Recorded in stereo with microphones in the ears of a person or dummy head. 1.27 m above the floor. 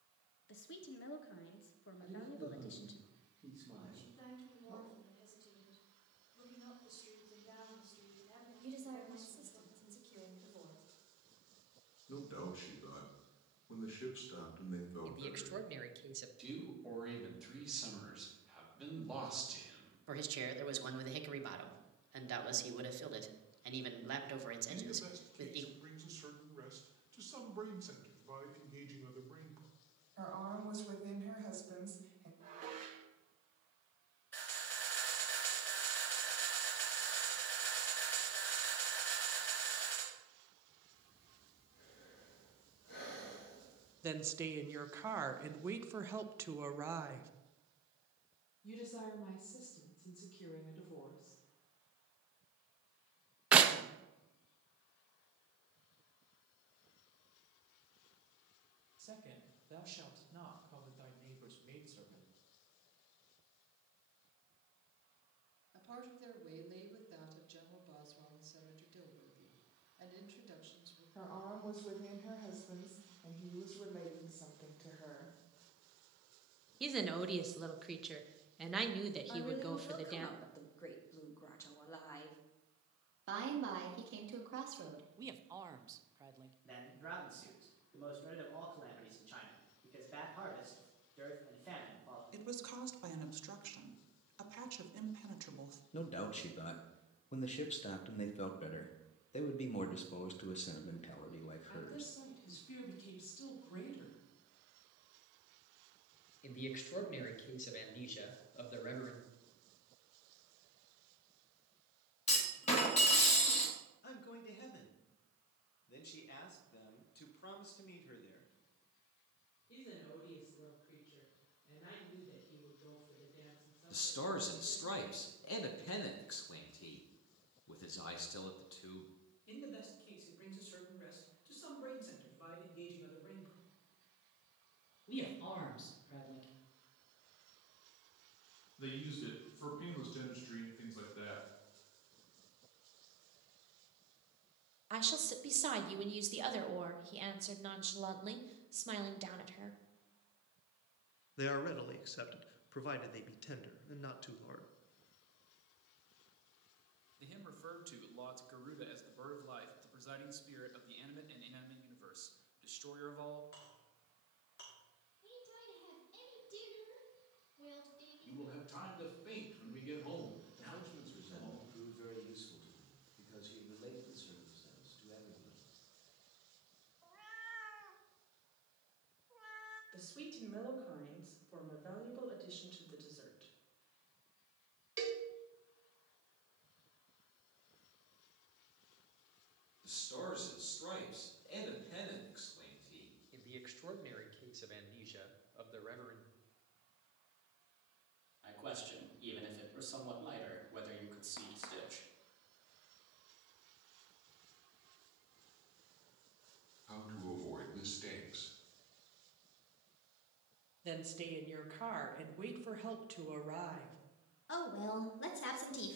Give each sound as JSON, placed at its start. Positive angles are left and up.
{"t": 0.5, "sound": "a woman speaking", "side_deg": 60, "distance_m": 0.5}
{"t": 2.0, "sound": "a man speaking", "side_deg": -15, "distance_m": 1.7}
{"t": 3.9, "sound": "a woman speaking", "side_deg": 20, "distance_m": 3.5}
{"t": 8.6, "sound": "a woman speaking", "side_deg": -40, "distance_m": 2.5}
{"t": 12.1, "sound": "a man speaking", "side_deg": 65, "distance_m": 1.7}
{"t": 15.1, "sound": "a man speaking", "side_deg": -60, "distance_m": 1.0}
{"t": 16.4, "sound": "a man speaking", "side_deg": 0, "distance_m": 1.8}
{"t": 20.1, "sound": "a man speaking", "side_deg": -75, "distance_m": 1.3}
{"t": 24.7, "sound": "a man speaking", "side_deg": -15, "distance_m": 1.5}
{"t": 30.2, "sound": "a woman speaking", "side_deg": -65, "distance_m": 4.5}
{"t": 32.4, "sound": "dishes clattering", "side_deg": -40, "distance_m": 1.1}
{"t": 34.3, "sound": "a camera shutter", "side_deg": 15, "distance_m": 3.0}
{"t": 40.9, "sound": "breathing", "side_deg": 80, "distance_m": 3.5}
{"t": 44.0, "sound": "a woman speaking", "side_deg": -15, "distance_m": 0.5}
{"t": 48.6, "sound": "a woman speaking", "side_deg": 85, "distance_m": 4.0}
{"t": 53.5, "sound": "a clap", "side_deg": -5, "distance_m": 0.7}
{"t": 59.0, "sound": "a woman speaking", "side_deg": -45, "distance_m": 1.3}
{"t": 65.7, "sound": "a woman speaking", "side_deg": -70, "distance_m": 1.4}
{"t": 71.2, "sound": "a woman speaking", "side_deg": 5, "distance_m": 1.0}
{"t": 76.8, "sound": "a woman speaking", "side_deg": 0, "distance_m": 0.6}
{"t": 79.3, "sound": "a woman speaking", "side_deg": 20, "distance_m": 1.2}
{"t": 83.3, "sound": "a woman speaking", "side_deg": -60, "distance_m": 0.9}
{"t": 85.2, "sound": "a man speaking", "side_deg": -15, "distance_m": 0.6}
{"t": 86.6, "sound": "a man speaking", "side_deg": 0, "distance_m": 3.0}
{"t": 92.3, "sound": "a woman speaking", "side_deg": -75, "distance_m": 1.0}
{"t": 95.9, "sound": "a man speaking", "side_deg": 35, "distance_m": 0.7}
{"t": 101.7, "sound": "a woman speaking", "side_deg": 75, "distance_m": 1.7}
{"t": 106.4, "sound": "a man speaking", "side_deg": 40, "distance_m": 1.3}
{"t": 112.3, "sound": "a clunk", "side_deg": 35, "distance_m": 1.3}
{"t": 114.0, "sound": "a man speaking", "side_deg": 55, "distance_m": 0.9}
{"t": 119.7, "sound": "a woman speaking", "side_deg": 55, "distance_m": 3.5}
{"t": 123.9, "sound": "a man speaking", "side_deg": 75, "distance_m": 0.6}
{"t": 129.5, "sound": "a man speaking", "side_deg": 70, "distance_m": 3.5}
{"t": 135.1, "sound": "a man speaking", "side_deg": 50, "distance_m": 4.5}
{"t": 138.8, "sound": "a man speaking", "side_deg": 70, "distance_m": 1.5}
{"t": 144.9, "sound": "a woman speaking", "side_deg": -30, "distance_m": 0.9}
{"t": 151.4, "sound": "a man speaking", "side_deg": 50, "distance_m": 0.5}
{"t": 157.2, "sound": "a man speaking", "side_deg": -80, "distance_m": 1.3}
{"t": 163.5, "sound": "a clink", "side_deg": 55, "distance_m": 1.7}
{"t": 165.2, "sound": "a woman speaking", "side_deg": 35, "distance_m": 2.5}
{"t": 168.2, "sound": "a man speaking", "side_deg": 85, "distance_m": 2.5}
{"t": 170.6, "sound": "a man speaking", "side_deg": 20, "distance_m": 3.0}
{"t": 177.0, "sound": "a cat meowing", "side_deg": -5, "distance_m": 0.9}
{"t": 179.9, "sound": "a woman speaking", "side_deg": 5, "distance_m": 3.0}
{"t": 185.0, "sound": "a cowbell", "side_deg": -10, "distance_m": 1.5}
{"t": 189.8, "sound": "a man speaking", "side_deg": 75, "distance_m": 4.0}
{"t": 193.3, "sound": "a man speaking", "side_deg": -20, "distance_m": 1.1}
{"t": 198.4, "sound": "a man speaking", "side_deg": -50, "distance_m": 3.0}
{"t": 201.4, "sound": "a crack", "side_deg": 55, "distance_m": 0.9}
{"t": 206.9, "sound": "a man speaking", "side_deg": 10, "distance_m": 3.0}
{"t": 210.8, "sound": "a woman speaking", "side_deg": -35, "distance_m": 1.3}
{"t": 214.5, "sound": "a woman speaking", "side_deg": 60, "distance_m": 1.0}